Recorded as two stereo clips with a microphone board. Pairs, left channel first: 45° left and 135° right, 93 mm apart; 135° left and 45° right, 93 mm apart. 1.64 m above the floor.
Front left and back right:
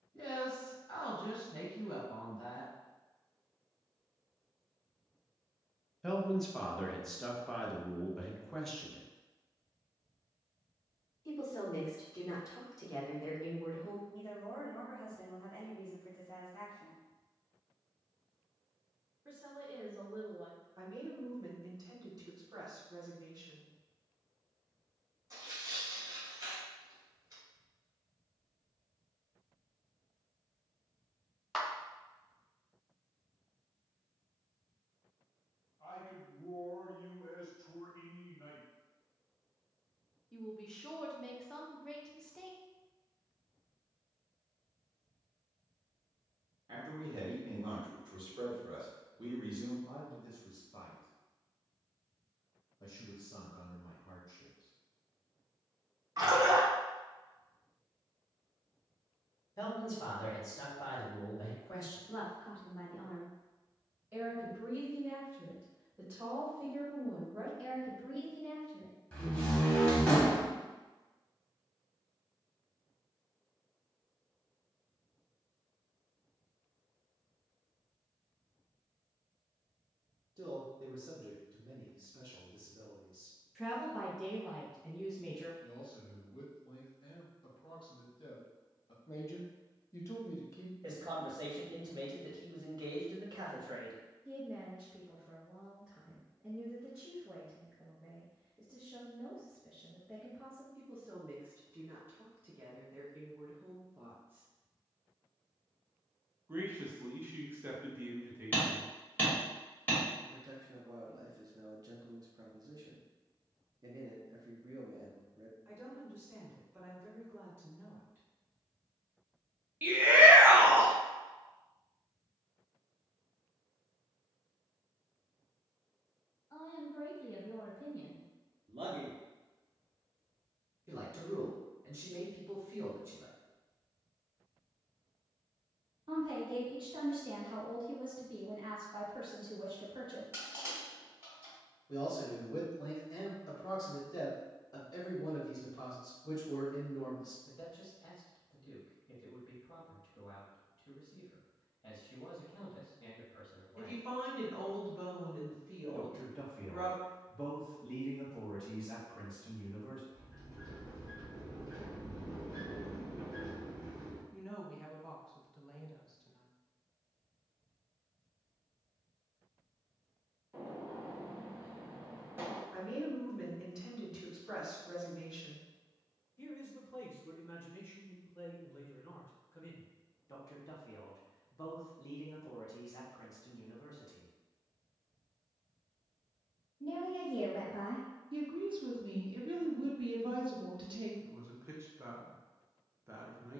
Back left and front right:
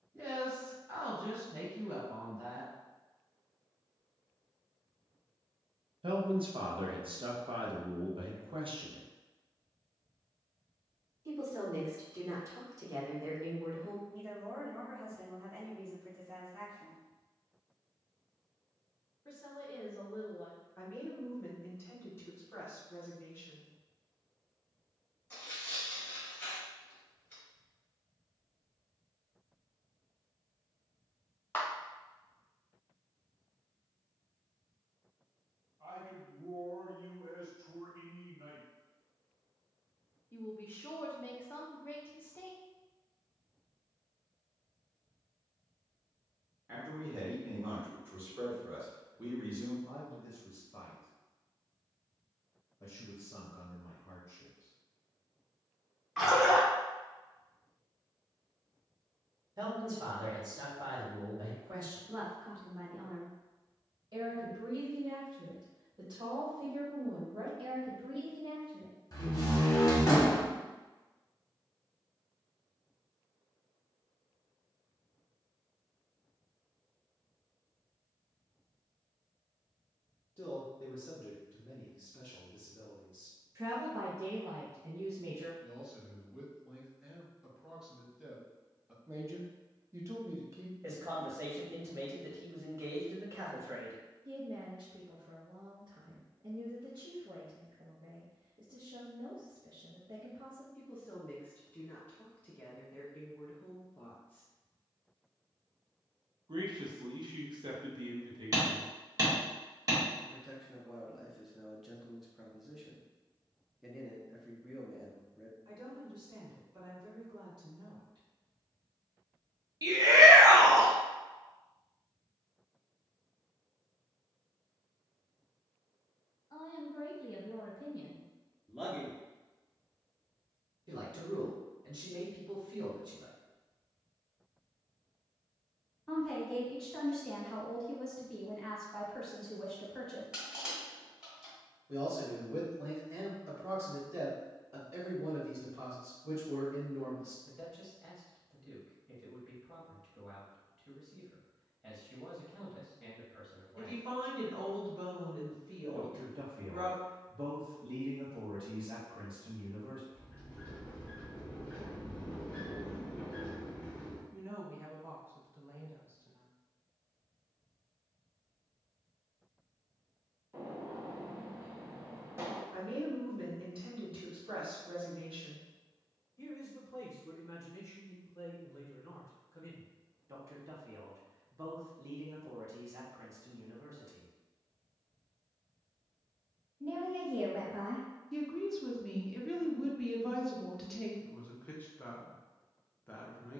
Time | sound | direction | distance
0.1 | a woman speaking | 5° left | 1.3 m
6.0 | a man speaking | 40° right | 0.6 m
11.2 | a woman speaking | straight ahead | 1.0 m
14.1 | a woman speaking | 15° left | 0.8 m
19.2 | a woman speaking | 170° left | 0.6 m
20.8 | a woman speaking | 165° right | 1.0 m
25.3 | tearing paper | 160° right | 1.3 m
31.5 | a clap | 125° left | 0.5 m
35.8 | a man speaking | straight ahead | 1.2 m
40.3 | a woman speaking | 115° left | 0.6 m
46.7 | a man speaking | 105° right | 0.8 m
49.8 | a man speaking | 85° left | 0.9 m
56.2 | a splash | 135° right | 0.9 m
59.6 | a man speaking | 5° right | 1.1 m
62.1 | a woman speaking | 20° right | 0.7 m
64.1 | a woman speaking | 70° right | 1.3 m
67.6 | a woman speaking | 40° right | 1.1 m
69.1 | a door slam | 110° left | 1.0 m
80.4 | a man speaking | 165° right | 0.6 m
83.5 | a woman speaking | 45° right | 0.5 m
85.6 | a man speaking | 35° left | 0.9 m
89.1 | a man speaking | straight ahead | 0.8 m
90.8 | a man speaking | 100° right | 0.9 m
94.2 | a woman speaking | 50° right | 0.7 m
100.8 | a woman speaking | 175° right | 0.6 m
106.5 | a man speaking | 70° right | 0.7 m
108.5 | hammering | 15° right | 1.3 m
110.2 | a man speaking | 130° right | 0.6 m
115.7 | a woman speaking | 75° right | 1.2 m
119.8 | a shout | 75° right | 0.7 m
126.5 | a woman speaking | 90° left | 1.1 m
128.7 | a man speaking | 135° right | 0.6 m
130.9 | a man speaking | 75° right | 1.2 m
136.1 | a woman speaking | 140° right | 1.1 m
140.3 | crushing | 110° right | 1.5 m
141.9 | a man speaking | 10° left | 1.1 m
147.4 | a man speaking | 35° left | 1.0 m
153.8 | a woman speaking | 60° right | 1.3 m
155.9 | a man speaking | 45° right | 0.8 m
160.1 | a sliding door | 155° right | 0.9 m
164.3 | a woman speaking | 30° right | 0.6 m
170.5 | a gunshot | 85° right | 0.7 m
172.7 | a woman speaking | 55° right | 1.2 m
176.4 | a man speaking | 95° left | 0.9 m
180.3 | a man speaking | 5° left | 0.8 m
186.8 | a woman speaking | 25° left | 1.0 m
188.3 | a woman speaking | 135° right | 0.6 m
191.2 | a man speaking | 170° right | 0.6 m